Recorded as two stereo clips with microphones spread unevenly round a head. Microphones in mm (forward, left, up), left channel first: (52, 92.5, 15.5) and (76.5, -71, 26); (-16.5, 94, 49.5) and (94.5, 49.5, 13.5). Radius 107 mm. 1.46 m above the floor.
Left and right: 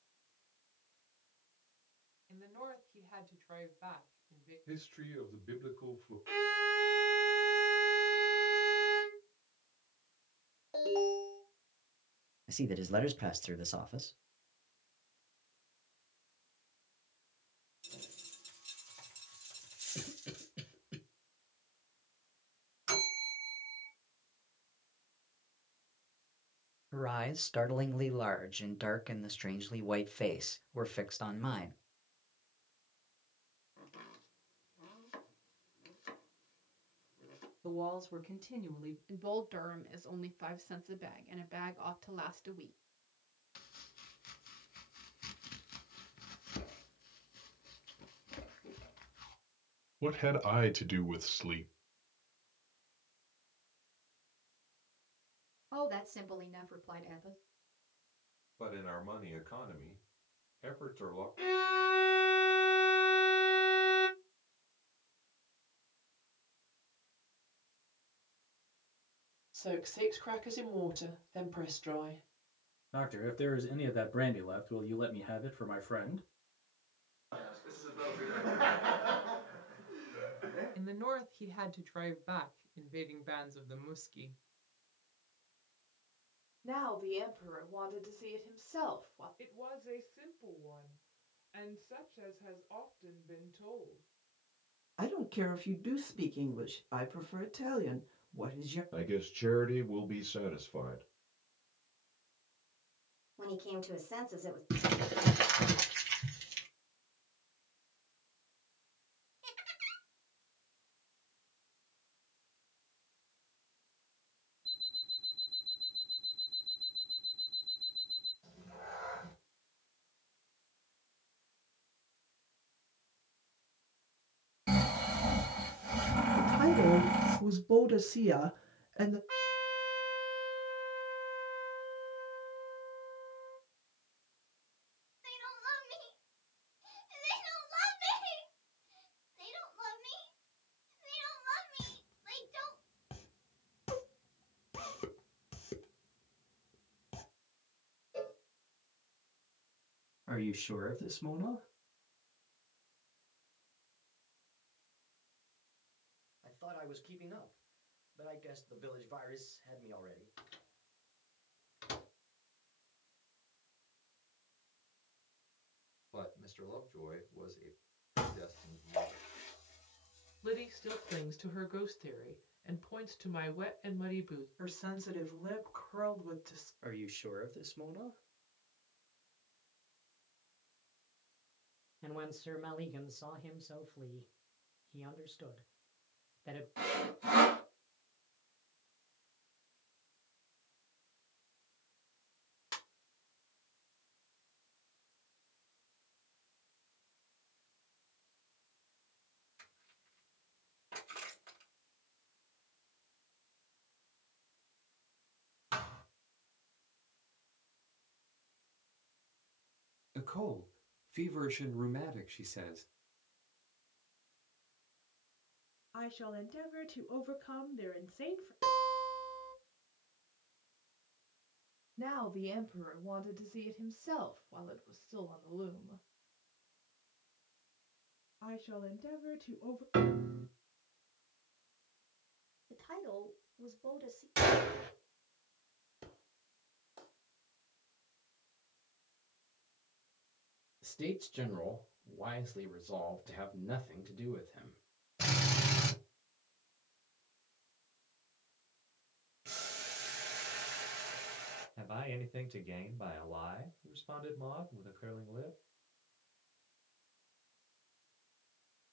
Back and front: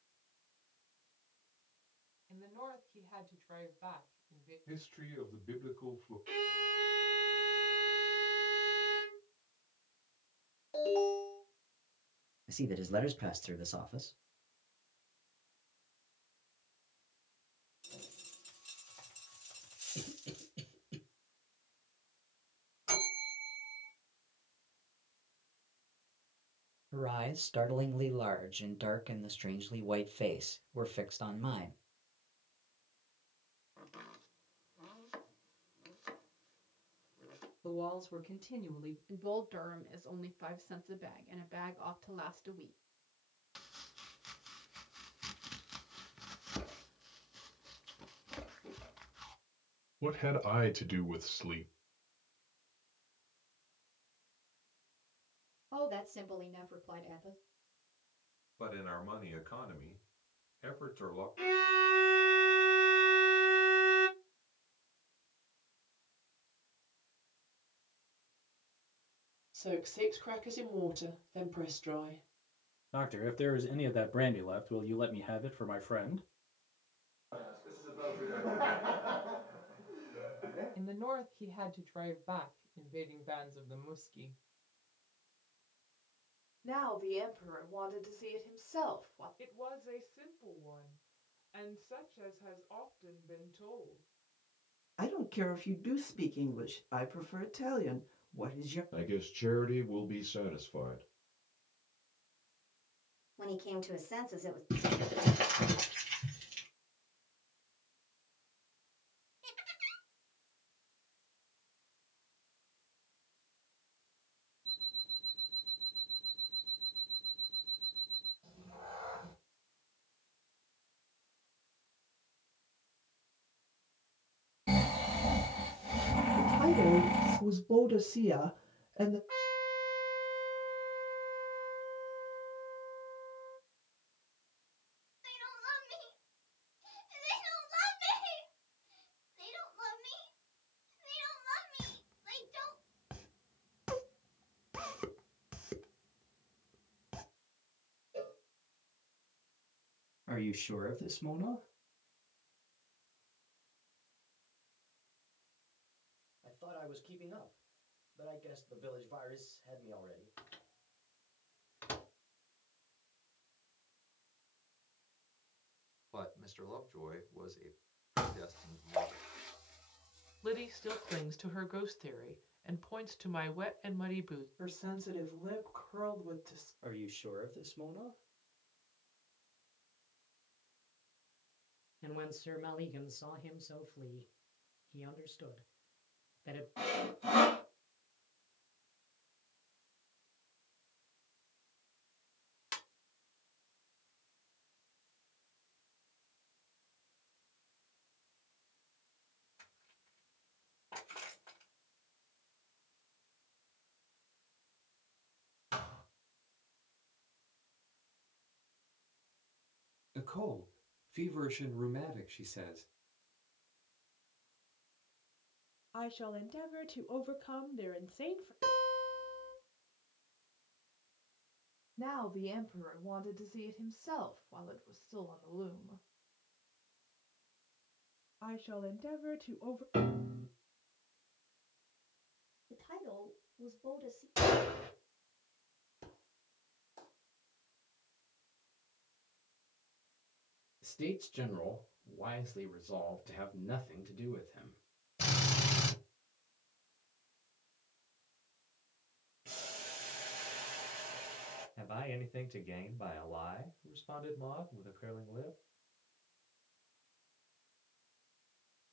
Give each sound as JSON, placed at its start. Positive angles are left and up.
{"t": 2.3, "sound": "a woman speaking", "azimuth_deg": -40, "distance_m": 1.4}
{"t": 4.7, "sound": "a man speaking", "azimuth_deg": -115, "distance_m": 1.6}
{"t": 6.3, "sound": "a violin", "azimuth_deg": -10, "distance_m": 0.9}
{"t": 10.7, "sound": "an alarm", "azimuth_deg": -150, "distance_m": 1.4}
{"t": 12.5, "sound": "a man speaking", "azimuth_deg": -40, "distance_m": 0.6}
{"t": 17.8, "sound": "a dropped coin", "azimuth_deg": -130, "distance_m": 1.2}
{"t": 19.9, "sound": "a cough", "azimuth_deg": 0, "distance_m": 1.0}
{"t": 22.9, "sound": "a bell", "azimuth_deg": -100, "distance_m": 2.0}
{"t": 26.9, "sound": "a man speaking", "azimuth_deg": 10, "distance_m": 0.8}
{"t": 33.8, "sound": "chopping", "azimuth_deg": 80, "distance_m": 1.1}
{"t": 37.6, "sound": "a woman speaking", "azimuth_deg": -140, "distance_m": 1.1}
{"t": 39.1, "sound": "a woman speaking", "azimuth_deg": -50, "distance_m": 0.6}
{"t": 43.5, "sound": "chopping", "azimuth_deg": 65, "distance_m": 0.5}
{"t": 50.0, "sound": "a man speaking", "azimuth_deg": -60, "distance_m": 0.5}
{"t": 55.7, "sound": "a woman speaking", "azimuth_deg": -60, "distance_m": 1.2}
{"t": 58.6, "sound": "a man speaking", "azimuth_deg": 175, "distance_m": 1.1}
{"t": 61.4, "sound": "a violin", "azimuth_deg": 175, "distance_m": 0.9}
{"t": 69.5, "sound": "a woman speaking", "azimuth_deg": -20, "distance_m": 1.3}
{"t": 72.9, "sound": "a man speaking", "azimuth_deg": 130, "distance_m": 0.6}
{"t": 77.3, "sound": "laughter", "azimuth_deg": -90, "distance_m": 0.5}
{"t": 80.8, "sound": "a woman speaking", "azimuth_deg": -100, "distance_m": 0.5}
{"t": 86.6, "sound": "a woman speaking", "azimuth_deg": -160, "distance_m": 1.3}
{"t": 89.4, "sound": "a woman speaking", "azimuth_deg": -140, "distance_m": 1.2}
{"t": 95.0, "sound": "a woman speaking", "azimuth_deg": -145, "distance_m": 0.8}
{"t": 98.9, "sound": "a man speaking", "azimuth_deg": -165, "distance_m": 0.6}
{"t": 103.4, "sound": "a woman speaking", "azimuth_deg": -160, "distance_m": 1.3}
{"t": 104.7, "sound": "crumpling", "azimuth_deg": -80, "distance_m": 0.7}
{"t": 109.4, "sound": "laughter", "azimuth_deg": -35, "distance_m": 1.5}
{"t": 114.7, "sound": "an alarm clock", "azimuth_deg": -100, "distance_m": 1.2}
{"t": 118.4, "sound": "a cat meowing", "azimuth_deg": 5, "distance_m": 1.3}
{"t": 124.7, "sound": "snoring", "azimuth_deg": -85, "distance_m": 1.8}
{"t": 126.4, "sound": "a woman speaking", "azimuth_deg": -90, "distance_m": 0.6}
{"t": 129.3, "sound": "a trumpet", "azimuth_deg": -100, "distance_m": 1.8}
{"t": 135.2, "sound": "crying", "azimuth_deg": -175, "distance_m": 1.6}
{"t": 141.8, "sound": "a pop", "azimuth_deg": 50, "distance_m": 0.7}
{"t": 148.1, "sound": "a cowbell", "azimuth_deg": 10, "distance_m": 0.9}
{"t": 150.3, "sound": "a man speaking", "azimuth_deg": -175, "distance_m": 1.6}
{"t": 156.4, "sound": "a man speaking", "azimuth_deg": -65, "distance_m": 1.4}
{"t": 160.4, "sound": "a microwave", "azimuth_deg": 95, "distance_m": 0.8}
{"t": 166.1, "sound": "a man speaking", "azimuth_deg": 70, "distance_m": 1.1}
{"t": 168.2, "sound": "dishes clattering", "azimuth_deg": 80, "distance_m": 0.8}
{"t": 170.4, "sound": "a woman speaking", "azimuth_deg": 75, "distance_m": 1.1}
{"t": 174.6, "sound": "a woman speaking", "azimuth_deg": -90, "distance_m": 1.6}
{"t": 176.8, "sound": "a man speaking", "azimuth_deg": -55, "distance_m": 1.0}
{"t": 182.0, "sound": "a man speaking", "azimuth_deg": -170, "distance_m": 0.6}
{"t": 186.8, "sound": "sawing", "azimuth_deg": -110, "distance_m": 1.8}
{"t": 192.7, "sound": "a ringtone", "azimuth_deg": 175, "distance_m": 1.1}
{"t": 199.6, "sound": "crushing", "azimuth_deg": -110, "distance_m": 1.6}
{"t": 205.7, "sound": "a thud", "azimuth_deg": -65, "distance_m": 0.9}
{"t": 210.2, "sound": "a man speaking", "azimuth_deg": -35, "distance_m": 0.9}
{"t": 215.9, "sound": "a woman speaking", "azimuth_deg": 120, "distance_m": 0.7}
{"t": 218.6, "sound": "a guitar", "azimuth_deg": -35, "distance_m": 1.3}
{"t": 222.0, "sound": "a woman speaking", "azimuth_deg": -135, "distance_m": 0.7}
{"t": 228.4, "sound": "a woman speaking", "azimuth_deg": 85, "distance_m": 0.7}
{"t": 229.9, "sound": "a piano", "azimuth_deg": -75, "distance_m": 0.6}
{"t": 232.7, "sound": "a woman speaking", "azimuth_deg": -80, "distance_m": 1.1}
{"t": 234.4, "sound": "a gunshot", "azimuth_deg": -105, "distance_m": 1.8}
{"t": 236.0, "sound": "an explosion", "azimuth_deg": -40, "distance_m": 1.5}
{"t": 240.8, "sound": "a man speaking", "azimuth_deg": -160, "distance_m": 0.8}
{"t": 245.2, "sound": "a drill", "azimuth_deg": -170, "distance_m": 1.6}
{"t": 249.4, "sound": "boiling", "azimuth_deg": -70, "distance_m": 0.9}
{"t": 251.8, "sound": "a man speaking", "azimuth_deg": -145, "distance_m": 0.7}